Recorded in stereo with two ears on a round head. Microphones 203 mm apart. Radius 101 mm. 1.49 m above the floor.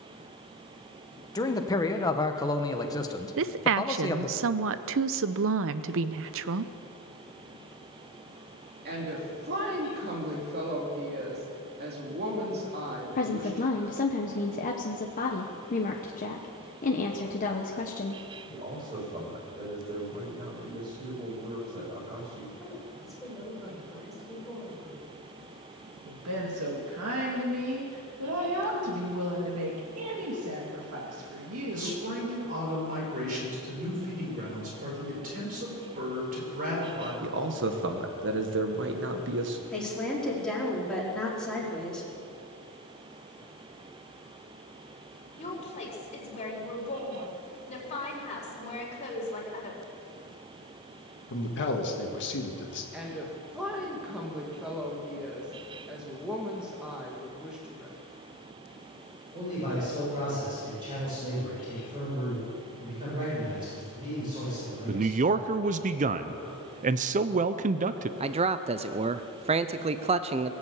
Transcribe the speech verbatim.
During the period of our colonial existence, this action is somewhat too sublime to be natural. And a fine comely fellow he is, as a woman's eye. Presence of mind sometimes means absence of body, remarked Jack, in answer to Dolly's question. He also thought that as there might not be a suitable words at Akashi. Been so kind to me that I ought to be willing to make any sacrifice for you. The spring and autumn migration to the new feeding grounds are the attempts of the bird to gratify. He also thought that as there might not be a... They slanted down, but not sideways. Your place is where you were born, in a fine house wearing clothes like other. From the palace they were seated as. And a fine comely fellow he is, as a woman's eye would wish to rest. Only by a slow process and chattel slavery can a firm word become recognized as being source of... The New Yorker was begun, and so well conducted. I dropped, as it were, frantically clutching the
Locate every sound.
1.4 s a man speaking: 15° left (ahead or behind), 1.1 m
3.4 s a woman speaking: 60° right (ahead or behind), 0.6 m
8.8 s a woman speaking: 45° right (ahead or behind), 2.5 m
13.1 s a woman speaking: 35° left (ahead or behind), 1.1 m
18.5 s a man speaking: 25° right (ahead or behind), 5.5 m
22.6 s a woman speaking: centre (ahead or behind), 5.5 m
26.1 s a woman speaking: 75° right (ahead or behind), 2.5 m
31.7 s a man speaking: 40° right (ahead or behind), 6 m
37.2 s a man speaking: 55° right (ahead or behind), 1.5 m
39.7 s a woman speaking: 5° left (ahead or behind), 4 m
45.4 s a woman speaking: 30° left (ahead or behind), 4.5 m
51.3 s a man speaking: 55° left (ahead or behind), 1.8 m
52.9 s a woman speaking: 5° right (ahead or behind), 2.0 m
59.3 s a man speaking: 20° right (ahead or behind), 7 m
64.9 s a man speaking: 35° right (ahead or behind), 0.5 m
68.2 s a man speaking: 25° right (ahead or behind), 0.6 m